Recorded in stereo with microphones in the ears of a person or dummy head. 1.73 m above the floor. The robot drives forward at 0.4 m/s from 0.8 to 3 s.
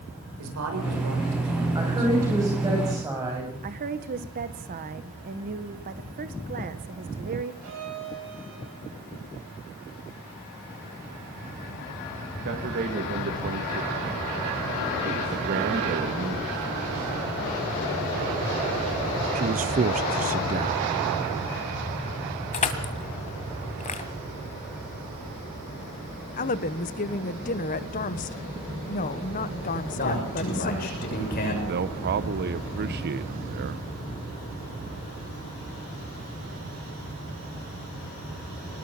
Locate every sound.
0.4 s a man speaking: 85° right, 8 m
1.8 s a woman speaking: 15° right (ahead or behind), 8 m
3.6 s a woman speaking: 40° right (ahead or behind), 1.7 m
7.6 s a violin: 70° right (ahead or behind), 9.5 m
12.4 s a man speaking: 50° right (ahead or behind), 3 m
19.4 s a man speaking: 35° right (ahead or behind), 1.0 m
22.5 s crushing: 35° left (ahead or behind), 2 m
26.4 s a woman speaking: 40° left (ahead or behind), 1.2 m
29.9 s a man speaking: 45° left (ahead or behind), 6.5 m
31.7 s a man speaking: 50° right (ahead or behind), 0.9 m